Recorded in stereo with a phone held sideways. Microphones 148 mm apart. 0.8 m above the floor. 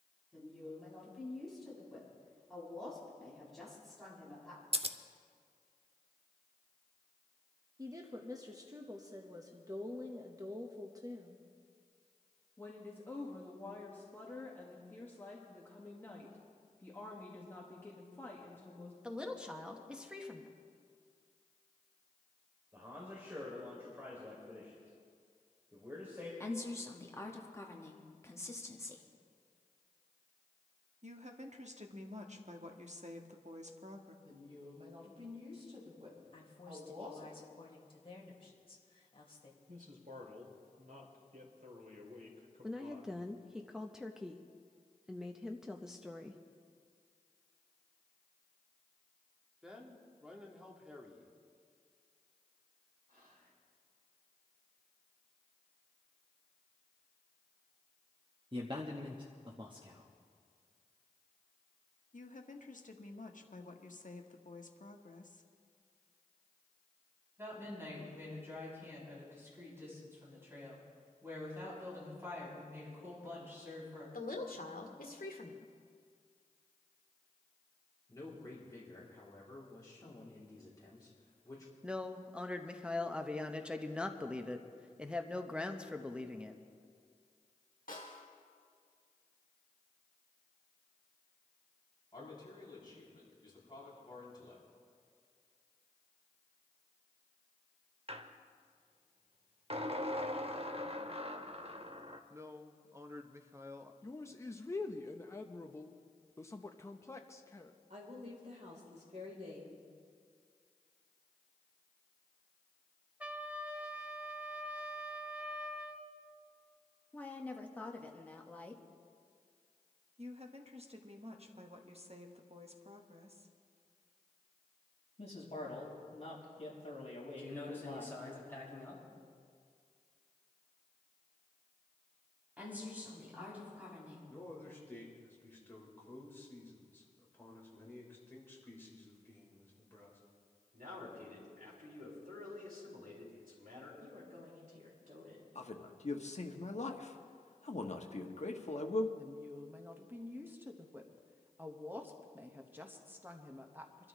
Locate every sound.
0.3 s a woman speaking: centre (ahead or behind), 6.5 m
4.7 s scissors: 40° right (ahead or behind), 0.7 m
7.8 s a woman speaking: 25° right (ahead or behind), 1.0 m
12.6 s a woman speaking: 15° left (ahead or behind), 1.4 m
19.0 s a woman speaking: 5° right (ahead or behind), 1.1 m
22.7 s a man speaking: 15° right (ahead or behind), 2.5 m
26.4 s a woman speaking: 20° left (ahead or behind), 1.4 m
31.0 s a woman speaking: 50° right (ahead or behind), 1.1 m
34.2 s a woman speaking: 40° right (ahead or behind), 4 m
36.3 s a woman speaking: 40° left (ahead or behind), 3 m
39.7 s a man speaking: 65° right (ahead or behind), 3 m
42.6 s a woman speaking: 5° right (ahead or behind), 0.6 m
49.6 s a man speaking: 5° right (ahead or behind), 1.7 m
53.1 s whispering: 80° right, 3.5 m
58.5 s a man speaking: 35° right (ahead or behind), 1.0 m
62.1 s a woman speaking: 60° left (ahead or behind), 1.2 m
67.4 s a woman speaking: 15° right (ahead or behind), 6.5 m
74.1 s a woman speaking: 80° left, 1.8 m
78.1 s a man speaking: 25° left (ahead or behind), 2.5 m
81.8 s a man speaking: 5° right (ahead or behind), 0.8 m
87.9 s a snare drum: 75° left (ahead or behind), 3.5 m
92.1 s a man speaking: 30° left (ahead or behind), 6 m
98.1 s a squeak: 40° right (ahead or behind), 0.7 m
102.3 s a man speaking: 20° right (ahead or behind), 0.7 m
104.0 s a man speaking: 20° left (ahead or behind), 0.7 m
107.9 s a woman speaking: 50° right (ahead or behind), 3.5 m
113.2 s a trumpet: 10° right (ahead or behind), 0.7 m
117.1 s a woman speaking: 10° left (ahead or behind), 1.2 m
120.2 s a woman speaking: 45° right (ahead or behind), 1.1 m
125.2 s a man speaking: 45° left (ahead or behind), 4 m
127.3 s a man speaking: 15° left (ahead or behind), 5 m
132.6 s a woman speaking: 10° right (ahead or behind), 6 m
134.3 s a man speaking: 15° left (ahead or behind), 3.5 m
140.7 s a man speaking: 70° right (ahead or behind), 6 m
144.0 s a woman speaking: 60° right (ahead or behind), 5 m
145.6 s a man speaking: 50° left (ahead or behind), 1.1 m
149.2 s a woman speaking: 15° right (ahead or behind), 1.1 m